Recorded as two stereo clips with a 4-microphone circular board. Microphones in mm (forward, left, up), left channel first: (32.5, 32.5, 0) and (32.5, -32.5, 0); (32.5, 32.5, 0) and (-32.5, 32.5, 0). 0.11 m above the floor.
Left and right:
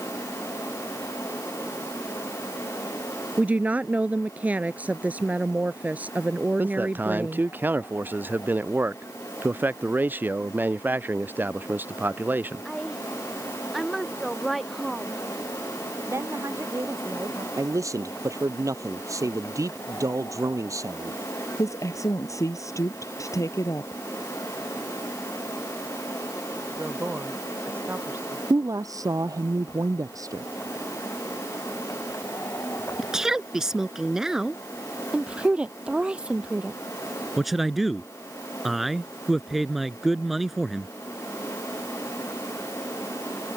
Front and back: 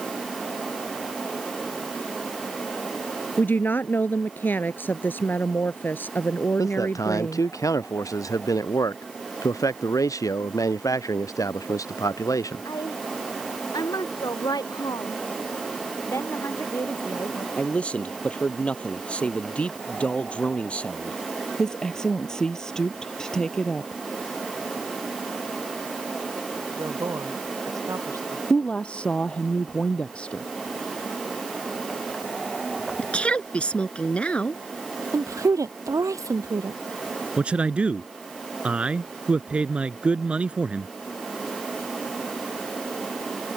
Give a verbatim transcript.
We do not know the mechanics of this metamorphosis of an ordinary brain. Since that time, two counterforces have been at work to affect the ratio of manufacturing establishments to population. I, I must go right home. I listened, but heard nothing save a deep, dull droning sound. His Excellency stooped to take it up. Who last saw Henry Poindexter? You can't be smoking now. Imprudent, thrice imprudent. What should I do? I, who have paid my good money for him.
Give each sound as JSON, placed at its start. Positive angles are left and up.
{"t": 3.4, "sound": "a woman speaking", "azimuth_deg": -40}
{"t": 6.6, "sound": "a man speaking", "azimuth_deg": -30}
{"t": 12.7, "sound": "a woman speaking", "azimuth_deg": 0}
{"t": 16.1, "sound": "a woman speaking", "azimuth_deg": -45}
{"t": 17.6, "sound": "a man speaking", "azimuth_deg": -70}
{"t": 21.6, "sound": "a woman speaking", "azimuth_deg": 75}
{"t": 26.8, "sound": "a woman speaking", "azimuth_deg": -145}
{"t": 28.5, "sound": "a woman speaking", "azimuth_deg": -75}
{"t": 33.0, "sound": "a woman speaking", "azimuth_deg": -25}
{"t": 35.1, "sound": "a woman speaking", "azimuth_deg": -160}
{"t": 37.4, "sound": "a man speaking", "azimuth_deg": -175}